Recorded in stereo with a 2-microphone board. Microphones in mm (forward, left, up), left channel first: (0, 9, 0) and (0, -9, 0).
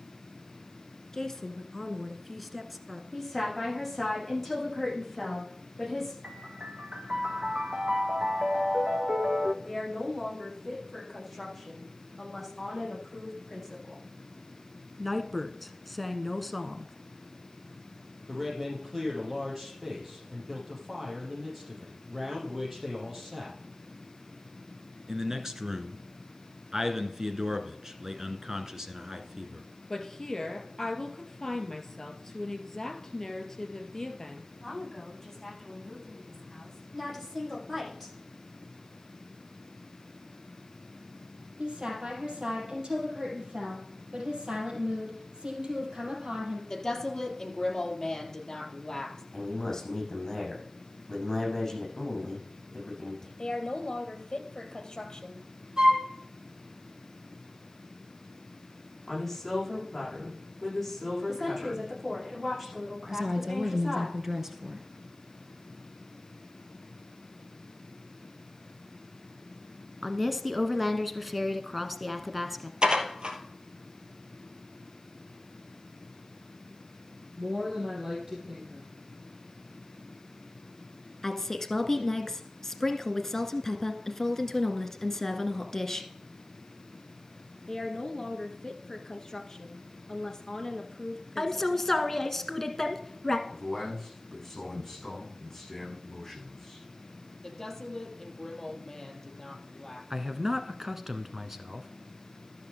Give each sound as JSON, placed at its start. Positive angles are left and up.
{"t": 1.1, "sound": "a woman speaking", "side_deg": 35, "distance_m": 1.3}
{"t": 3.1, "sound": "a woman speaking", "side_deg": 10, "distance_m": 7.5}
{"t": 6.2, "sound": "a piano", "side_deg": -65, "distance_m": 1.4}
{"t": 9.6, "sound": "a woman speaking", "side_deg": 0, "distance_m": 8.5}
{"t": 15.0, "sound": "a woman speaking", "side_deg": 0, "distance_m": 1.1}
{"t": 18.3, "sound": "a man speaking", "side_deg": -15, "distance_m": 5.0}
{"t": 25.1, "sound": "a man speaking", "side_deg": -30, "distance_m": 1.7}
{"t": 29.9, "sound": "a woman speaking", "side_deg": 25, "distance_m": 2.5}
{"t": 34.6, "sound": "a woman speaking", "side_deg": 25, "distance_m": 9.0}
{"t": 36.9, "sound": "a woman speaking", "side_deg": -5, "distance_m": 6.0}
{"t": 41.6, "sound": "a woman speaking", "side_deg": -60, "distance_m": 4.0}
{"t": 46.7, "sound": "a woman speaking", "side_deg": 25, "distance_m": 3.5}
{"t": 49.3, "sound": "a man speaking", "side_deg": 30, "distance_m": 7.0}
{"t": 53.4, "sound": "a woman speaking", "side_deg": 45, "distance_m": 3.0}
{"t": 55.8, "sound": "a flute", "side_deg": -40, "distance_m": 5.0}
{"t": 59.1, "sound": "a woman speaking", "side_deg": 15, "distance_m": 8.0}
{"t": 61.3, "sound": "a woman speaking", "side_deg": -5, "distance_m": 9.0}
{"t": 63.1, "sound": "a woman speaking", "side_deg": -25, "distance_m": 1.7}
{"t": 70.0, "sound": "a woman speaking", "side_deg": -10, "distance_m": 1.1}
{"t": 72.8, "sound": "dishes clattering", "side_deg": -65, "distance_m": 2.5}
{"t": 77.4, "sound": "a woman speaking", "side_deg": -25, "distance_m": 4.0}
{"t": 81.2, "sound": "a woman speaking", "side_deg": 20, "distance_m": 1.4}
{"t": 87.7, "sound": "a woman speaking", "side_deg": 15, "distance_m": 1.4}
{"t": 91.4, "sound": "a woman speaking", "side_deg": 15, "distance_m": 1.4}
{"t": 93.5, "sound": "a man speaking", "side_deg": 25, "distance_m": 9.5}
{"t": 97.4, "sound": "a woman speaking", "side_deg": 25, "distance_m": 3.5}
{"t": 100.1, "sound": "a man speaking", "side_deg": -25, "distance_m": 1.1}